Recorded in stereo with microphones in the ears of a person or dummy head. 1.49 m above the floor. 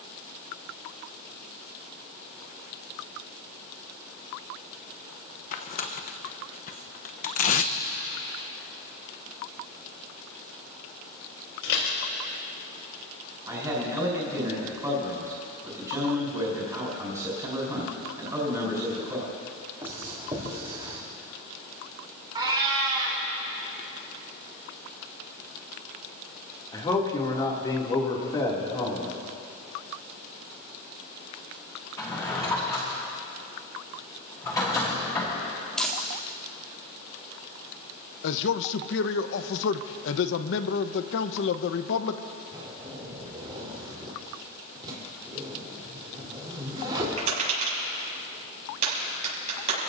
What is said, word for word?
I had an elegant dinner at the clubhouse with the gentlemen who had been out on the September hunt and other members of the club. I hope you are not being overfed at home. As your superior officer and as a member of the Council of the Republic,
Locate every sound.
5.5 s tearing paper: 45° left (ahead or behind), 0.9 m
11.6 s dishes clattering: 75° left (ahead or behind), 5.5 m
13.5 s a man speaking: 15° right (ahead or behind), 5 m
19.8 s writing: 15° right (ahead or behind), 3.5 m
22.4 s a cat meowing: 20° right (ahead or behind), 5 m
26.7 s a man speaking: 25° left (ahead or behind), 2.5 m
32.0 s a drawer: 20° left (ahead or behind), 7 m
35.8 s crumpling: 5° left (ahead or behind), 2 m
38.2 s a man speaking: 70° left (ahead or behind), 1.0 m
42.5 s a zipper: 25° right (ahead or behind), 4 m
47.2 s tapping: 40° right (ahead or behind), 6.5 m